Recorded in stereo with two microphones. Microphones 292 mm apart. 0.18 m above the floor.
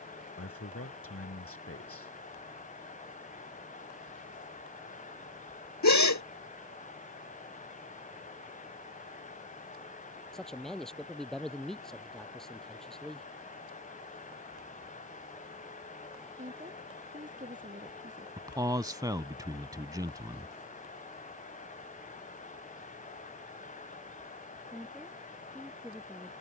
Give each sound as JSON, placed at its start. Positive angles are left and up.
{"t": 0.4, "sound": "a man speaking", "side_deg": 50}
{"t": 5.8, "sound": "a gasp", "side_deg": 75}
{"t": 10.3, "sound": "a man speaking", "side_deg": 0}
{"t": 16.4, "sound": "a woman speaking", "side_deg": -25}
{"t": 18.4, "sound": "a man speaking", "side_deg": -10}
{"t": 24.7, "sound": "a woman speaking", "side_deg": 0}